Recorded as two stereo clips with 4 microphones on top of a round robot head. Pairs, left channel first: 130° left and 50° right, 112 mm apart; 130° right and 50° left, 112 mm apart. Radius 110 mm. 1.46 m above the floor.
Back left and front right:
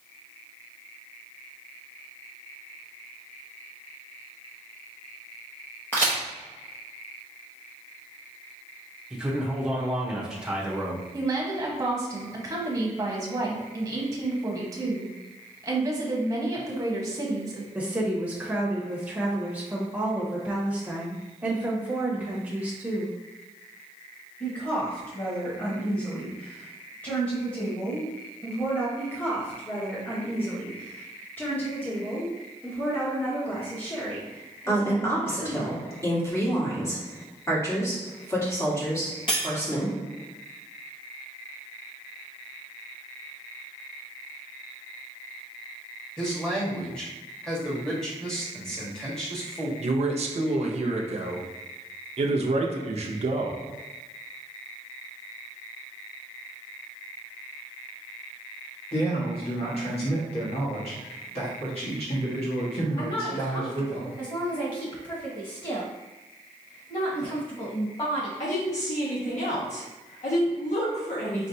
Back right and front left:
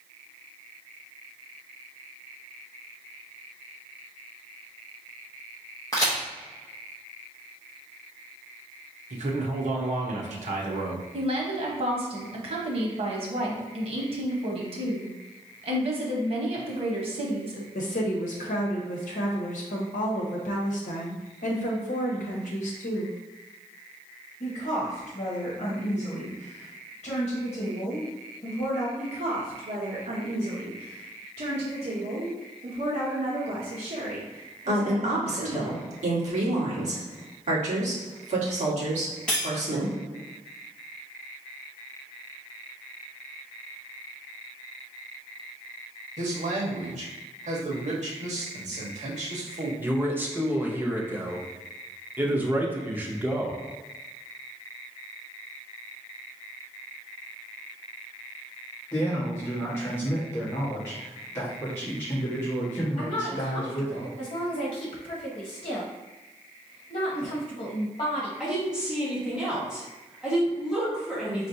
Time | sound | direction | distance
5.9 | a crack | 165° right | 0.7 m
9.1 | a man speaking | 35° left | 0.9 m
11.1 | a woman speaking | 15° left | 1.0 m
17.8 | a woman speaking | 125° right | 0.9 m
24.4 | a woman speaking | 170° right | 1.4 m
29.0 | a woman speaking | 55° left | 1.6 m
34.7 | a woman speaking | 65° left | 1.6 m
39.3 | cutlery clinking | 155° left | 0.7 m
46.2 | a man speaking | 45° left | 1.5 m
49.8 | a man speaking | 25° right | 0.8 m
52.2 | a man speaking | 25° right | 0.6 m
58.9 | a man speaking | 160° left | 1.4 m
63.0 | a woman speaking | 175° right | 1.6 m
68.4 | a woman speaking | 130° left | 1.3 m